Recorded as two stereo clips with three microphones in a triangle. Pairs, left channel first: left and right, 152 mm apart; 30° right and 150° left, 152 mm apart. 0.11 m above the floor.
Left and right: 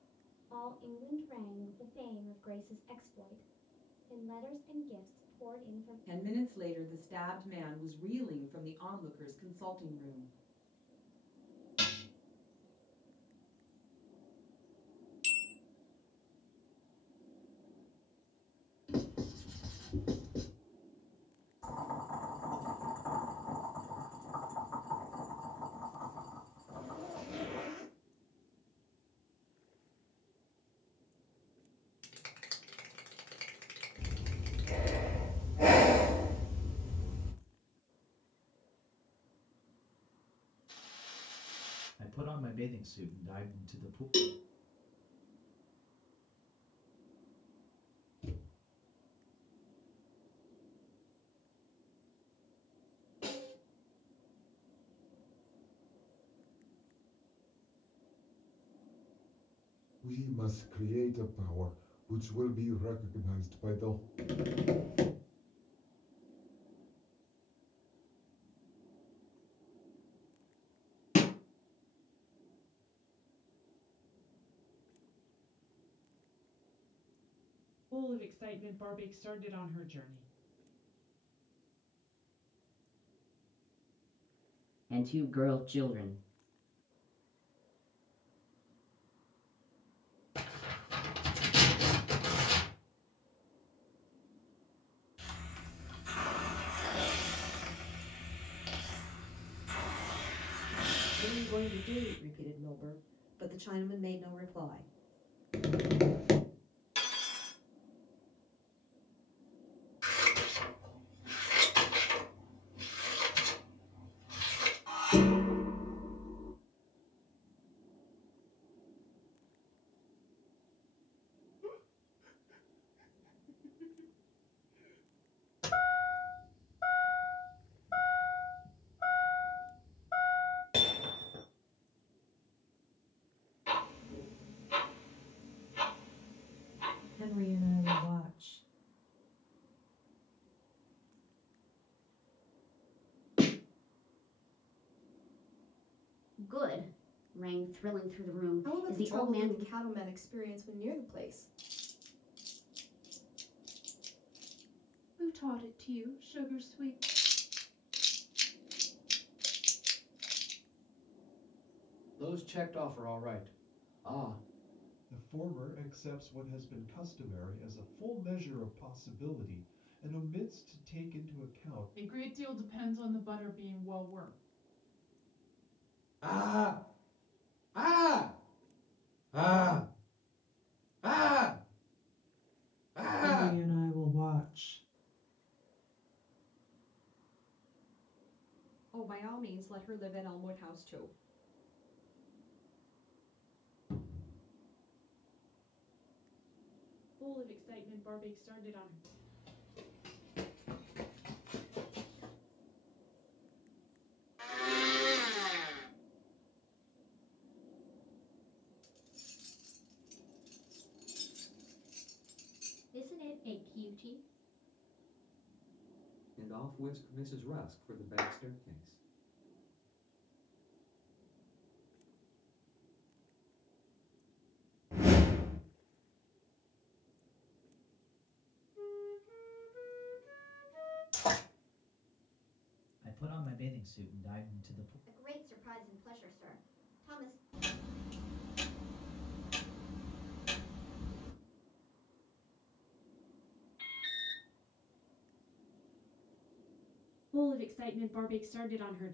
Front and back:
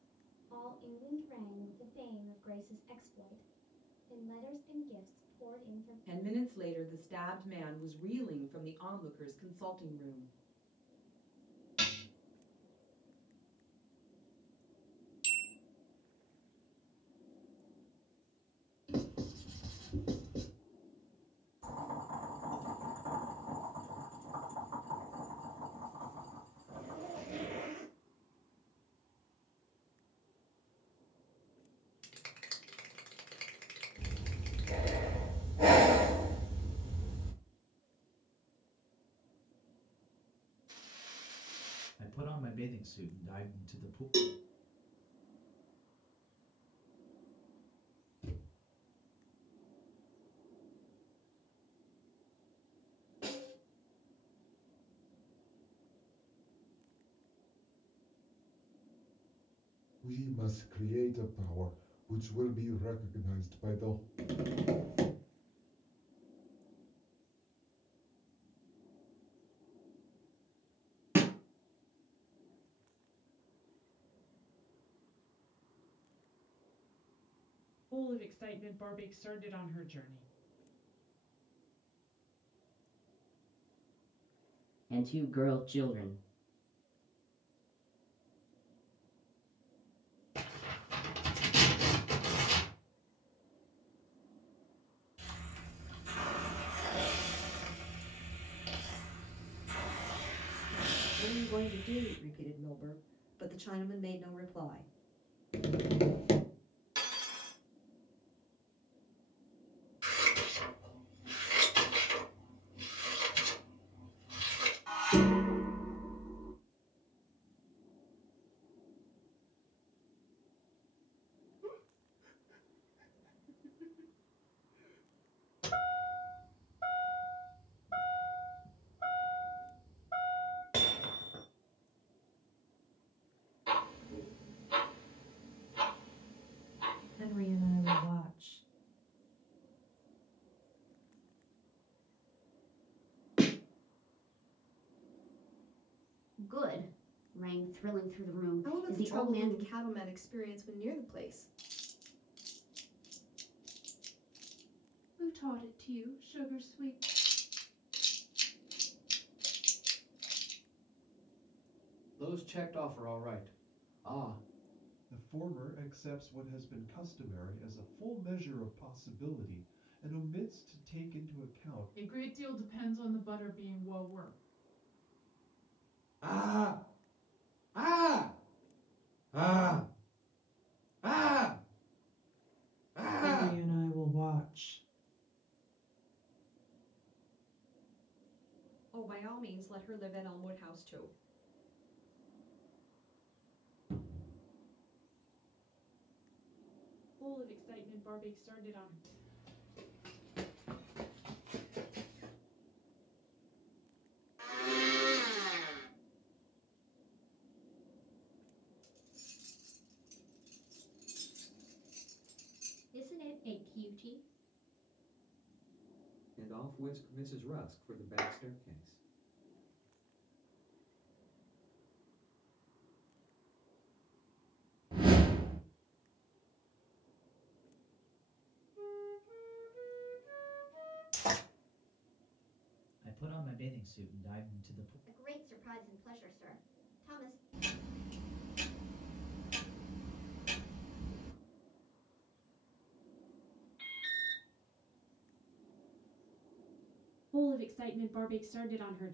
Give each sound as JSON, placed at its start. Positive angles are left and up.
{"t": 0.5, "sound": "a woman speaking", "azimuth_deg": 105, "distance_m": 1.8}
{"t": 6.1, "sound": "a woman speaking", "azimuth_deg": -135, "distance_m": 1.5}
{"t": 11.8, "sound": "dishes clattering", "azimuth_deg": 50, "distance_m": 1.2}
{"t": 15.2, "sound": "a bell", "azimuth_deg": -80, "distance_m": 0.6}
{"t": 18.9, "sound": "writing", "azimuth_deg": 165, "distance_m": 1.6}
{"t": 21.6, "sound": "boiling", "azimuth_deg": 145, "distance_m": 1.6}
{"t": 26.7, "sound": "a zipper", "azimuth_deg": -175, "distance_m": 0.7}
{"t": 32.0, "sound": "a finger snap", "azimuth_deg": 35, "distance_m": 0.9}
{"t": 34.0, "sound": "breathing", "azimuth_deg": 100, "distance_m": 1.3}
{"t": 40.7, "sound": "keys jangling", "azimuth_deg": 115, "distance_m": 0.9}
{"t": 42.0, "sound": "a man speaking", "azimuth_deg": -60, "distance_m": 1.1}
{"t": 44.1, "sound": "a cowbell", "azimuth_deg": 85, "distance_m": 0.5}
{"t": 48.2, "sound": "a thud", "azimuth_deg": 45, "distance_m": 1.5}
{"t": 53.2, "sound": "a snare drum", "azimuth_deg": 90, "distance_m": 2.0}
{"t": 60.0, "sound": "a man speaking", "azimuth_deg": 90, "distance_m": 1.9}
{"t": 64.2, "sound": "tapping", "azimuth_deg": 80, "distance_m": 0.8}
{"t": 71.2, "sound": "a snare drum", "azimuth_deg": 80, "distance_m": 0.6}
{"t": 77.9, "sound": "a woman speaking", "azimuth_deg": -105, "distance_m": 1.2}
{"t": 84.9, "sound": "a man speaking", "azimuth_deg": -35, "distance_m": 1.1}
{"t": 90.3, "sound": "tearing paper", "azimuth_deg": 130, "distance_m": 1.1}
{"t": 95.2, "sound": "a hiss", "azimuth_deg": 180, "distance_m": 0.8}
{"t": 101.2, "sound": "a woman speaking", "azimuth_deg": -125, "distance_m": 1.1}
{"t": 105.5, "sound": "tapping", "azimuth_deg": 0, "distance_m": 0.5}
{"t": 107.0, "sound": "cutlery clinking", "azimuth_deg": 100, "distance_m": 0.9}
{"t": 110.0, "sound": "scissors", "azimuth_deg": 130, "distance_m": 1.7}
{"t": 114.9, "sound": "dishes clattering", "azimuth_deg": 55, "distance_m": 0.9}
{"t": 121.6, "sound": "a giggle", "azimuth_deg": 95, "distance_m": 1.1}
{"t": 125.6, "sound": "a chime", "azimuth_deg": 25, "distance_m": 0.9}
{"t": 130.7, "sound": "hammering", "azimuth_deg": -100, "distance_m": 1.0}
{"t": 133.7, "sound": "ticking", "azimuth_deg": 105, "distance_m": 0.8}
{"t": 137.2, "sound": "a woman speaking", "azimuth_deg": 80, "distance_m": 1.5}
{"t": 143.4, "sound": "a snare drum", "azimuth_deg": -125, "distance_m": 0.8}
{"t": 146.4, "sound": "a woman speaking", "azimuth_deg": -170, "distance_m": 1.1}
{"t": 148.6, "sound": "a woman speaking", "azimuth_deg": -120, "distance_m": 1.2}
{"t": 151.6, "sound": "chewing", "azimuth_deg": 55, "distance_m": 0.6}
{"t": 155.2, "sound": "a woman speaking", "azimuth_deg": 180, "distance_m": 1.9}
{"t": 157.0, "sound": "chewing", "azimuth_deg": 5, "distance_m": 0.6}
{"t": 162.2, "sound": "a man speaking", "azimuth_deg": 180, "distance_m": 1.6}
{"t": 165.1, "sound": "a man speaking", "azimuth_deg": 95, "distance_m": 2.0}
{"t": 171.9, "sound": "a woman speaking", "azimuth_deg": -60, "distance_m": 1.5}
{"t": 176.2, "sound": "a scream", "azimuth_deg": -165, "distance_m": 1.1}
{"t": 183.2, "sound": "a woman speaking", "azimuth_deg": 120, "distance_m": 1.6}
{"t": 188.9, "sound": "a woman speaking", "azimuth_deg": 40, "distance_m": 1.3}
{"t": 193.9, "sound": "a cupboard door", "azimuth_deg": 130, "distance_m": 0.7}
{"t": 197.2, "sound": "a woman speaking", "azimuth_deg": 155, "distance_m": 1.5}
{"t": 199.0, "sound": "running footsteps", "azimuth_deg": 30, "distance_m": 1.4}
{"t": 204.4, "sound": "a blender", "azimuth_deg": -175, "distance_m": 0.8}
{"t": 208.8, "sound": "keys jangling", "azimuth_deg": 170, "distance_m": 0.8}
{"t": 212.9, "sound": "a woman speaking", "azimuth_deg": 140, "distance_m": 1.1}
{"t": 216.4, "sound": "a man speaking", "azimuth_deg": 120, "distance_m": 1.2}
{"t": 218.2, "sound": "a clap", "azimuth_deg": -55, "distance_m": 0.9}
{"t": 224.9, "sound": "a whoosh", "azimuth_deg": -155, "distance_m": 0.6}
{"t": 228.8, "sound": "a flute", "azimuth_deg": 175, "distance_m": 1.4}
{"t": 231.1, "sound": "frying", "azimuth_deg": 140, "distance_m": 1.0}
{"t": 233.0, "sound": "a man speaking", "azimuth_deg": 130, "distance_m": 1.8}
{"t": 235.1, "sound": "a woman speaking", "azimuth_deg": -145, "distance_m": 1.3}
{"t": 237.5, "sound": "ticking", "azimuth_deg": 175, "distance_m": 0.5}
{"t": 243.8, "sound": "an alarm", "azimuth_deg": 60, "distance_m": 1.7}
{"t": 247.3, "sound": "a woman speaking", "azimuth_deg": -155, "distance_m": 1.4}